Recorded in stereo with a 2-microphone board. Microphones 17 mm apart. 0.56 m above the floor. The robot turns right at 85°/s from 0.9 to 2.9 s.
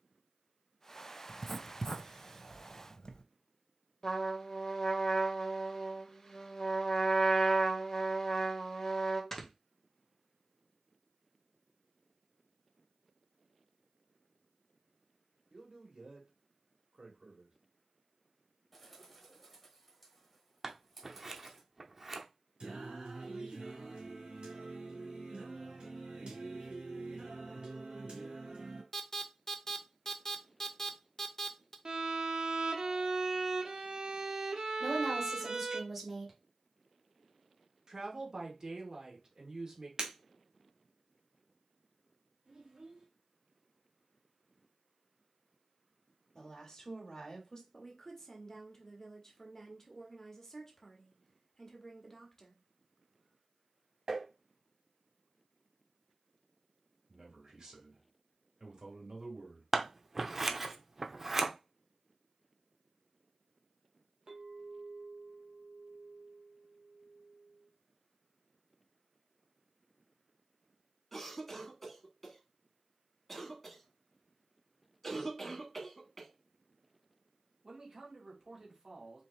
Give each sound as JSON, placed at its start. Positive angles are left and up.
{"t": 1.3, "sound": "writing", "side_deg": -20, "distance_m": 0.6}
{"t": 4.0, "sound": "a trumpet", "side_deg": 35, "distance_m": 1.0}
{"t": 9.3, "sound": "snoring", "side_deg": 20, "distance_m": 1.2}
{"t": 15.5, "sound": "a man speaking", "side_deg": -65, "distance_m": 2.0}
{"t": 18.7, "sound": "a bird", "side_deg": 5, "distance_m": 1.5}
{"t": 20.6, "sound": "scissors", "side_deg": -25, "distance_m": 0.8}
{"t": 22.6, "sound": "singing", "side_deg": -70, "distance_m": 2.5}
{"t": 28.9, "sound": "an alarm", "side_deg": 25, "distance_m": 0.9}
{"t": 31.9, "sound": "a violin", "side_deg": -50, "distance_m": 0.8}
{"t": 34.8, "sound": "a woman speaking", "side_deg": -15, "distance_m": 1.9}
{"t": 37.9, "sound": "a woman speaking", "side_deg": -40, "distance_m": 1.7}
{"t": 40.0, "sound": "breaking glass", "side_deg": -65, "distance_m": 1.6}
{"t": 42.5, "sound": "a child speaking", "side_deg": -65, "distance_m": 1.6}
{"t": 46.4, "sound": "a woman speaking", "side_deg": 30, "distance_m": 1.3}
{"t": 47.7, "sound": "a woman speaking", "side_deg": 25, "distance_m": 1.6}
{"t": 54.1, "sound": "tapping", "side_deg": -40, "distance_m": 1.9}
{"t": 57.1, "sound": "a man speaking", "side_deg": -45, "distance_m": 2.5}
{"t": 59.7, "sound": "scissors", "side_deg": -20, "distance_m": 0.6}
{"t": 64.3, "sound": "a clink", "side_deg": -60, "distance_m": 1.4}
{"t": 71.1, "sound": "a cough", "side_deg": 15, "distance_m": 1.6}
{"t": 77.6, "sound": "a man speaking", "side_deg": -35, "distance_m": 3.0}